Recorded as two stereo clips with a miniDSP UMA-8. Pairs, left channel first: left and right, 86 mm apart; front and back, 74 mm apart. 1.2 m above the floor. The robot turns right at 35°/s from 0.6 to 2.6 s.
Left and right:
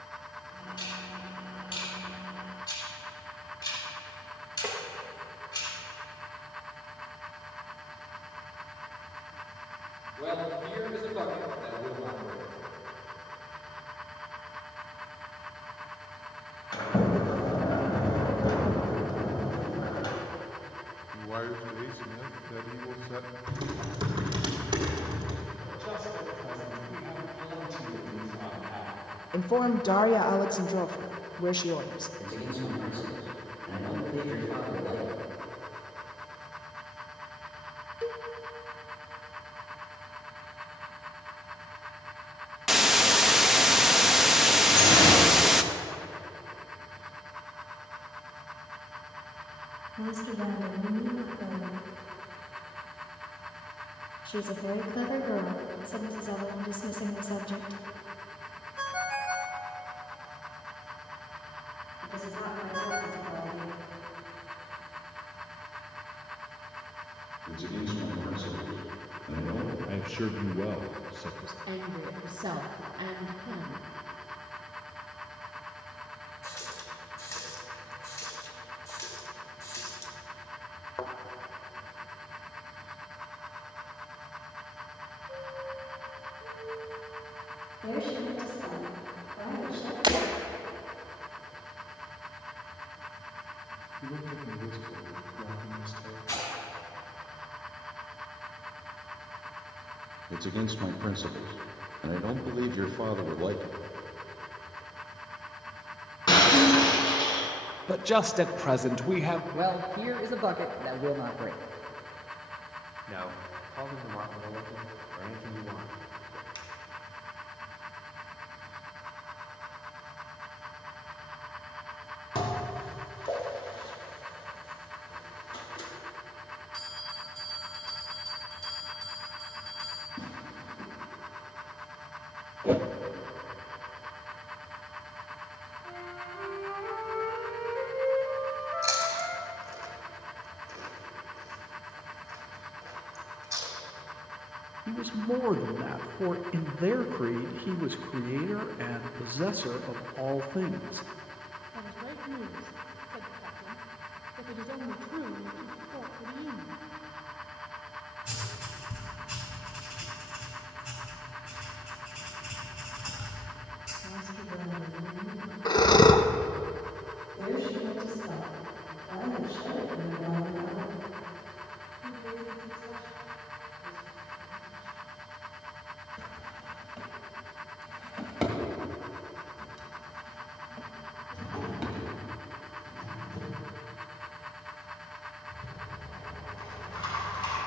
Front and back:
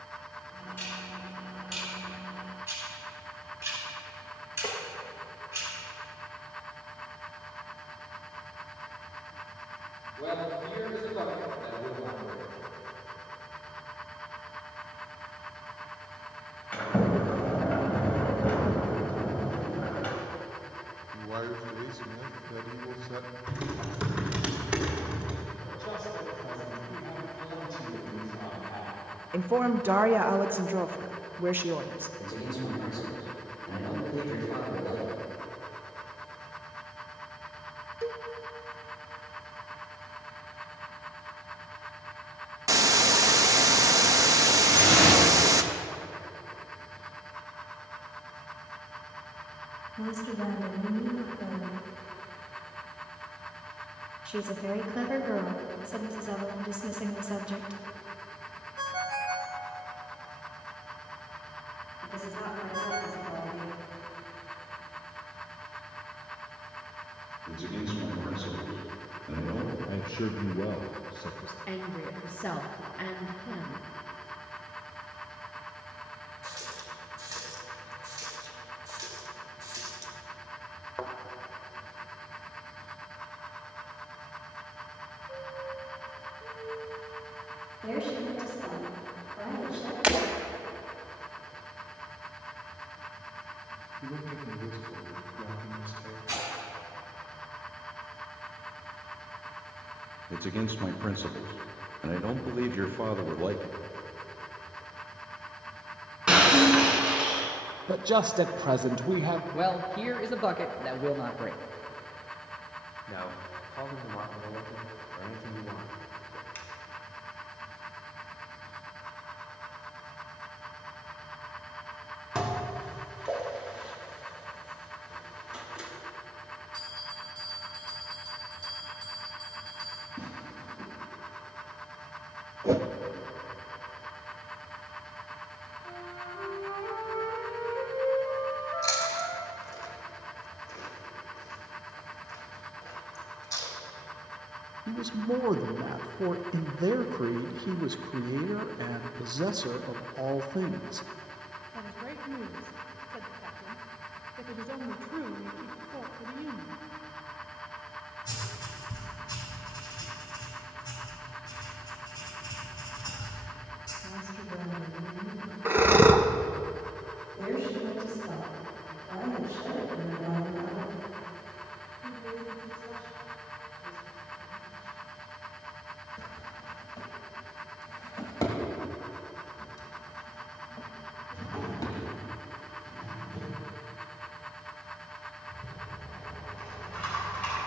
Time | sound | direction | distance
0.8 | ticking | 60° left | 4.5 m
4.6 | tapping | 15° right | 1.8 m
10.2 | a man speaking | straight ahead | 3.5 m
16.7 | a sliding door | 65° left | 2 m
21.1 | a man speaking | 155° left | 0.8 m
23.5 | typing on a keyboard | 110° right | 2.0 m
25.6 | a man speaking | straight ahead | 4 m
29.3 | a woman speaking | 120° left | 0.7 m
32.2 | a man speaking | 20° left | 4 m
38.0 | a cowbell | 160° right | 0.7 m
42.7 | a hiss | 175° right | 0.6 m
44.6 | dripping | 65° left | 2.5 m
50.0 | a woman speaking | 40° right | 2 m
54.2 | a woman speaking | 105° left | 1.5 m
58.8 | a ringtone | 165° right | 0.9 m
62.0 | a woman speaking | 50° left | 3 m
67.5 | a man speaking | 100° left | 2.5 m
69.8 | a man speaking | straight ahead | 0.6 m
71.4 | a woman speaking | 70° right | 0.8 m
76.4 | a running tap | 145° left | 1.5 m
81.0 | a thud | 65° left | 1.2 m
85.3 | a chime | 110° right | 1.9 m
87.8 | a woman speaking | 100° left | 2.5 m
90.0 | breaking glass | 110° right | 1.8 m
94.0 | a man speaking | 115° left | 1.5 m
96.3 | tearing paper | 135° left | 3.5 m
100.3 | a man speaking | 120° right | 0.7 m
106.3 | breaking glass | 105° left | 2 m
107.9 | a man speaking | straight behind | 0.5 m
109.5 | a man speaking | 80° right | 0.5 m
113.1 | a man speaking | 25° right | 1.0 m
116.5 | a finger snap | 60° left | 1.1 m
122.3 | dishes clattering | 100° left | 1.6 m
126.7 | a bell | 175° left | 1.5 m
130.2 | tearing paper | 115° left | 3.5 m
132.6 | a whoosh | 150° right | 0.5 m
135.8 | a flute | 5° left | 2.5 m
138.8 | chewing | 40° right | 2 m
144.9 | a man speaking | 160° right | 0.5 m
151.7 | a woman speaking | 120° right | 0.8 m
158.2 | writing | 5° right | 3 m
164.0 | a woman speaking | 120° left | 2 m
165.7 | breathing | 120° left | 0.5 m
167.4 | a woman speaking | 130° left | 3.5 m
172.0 | a woman speaking | 70° left | 5 m
176.2 | a drawer | 5° right | 1.7 m
181.3 | a drawer | 120° left | 3 m
185.5 | a rattle | 70° left | 4 m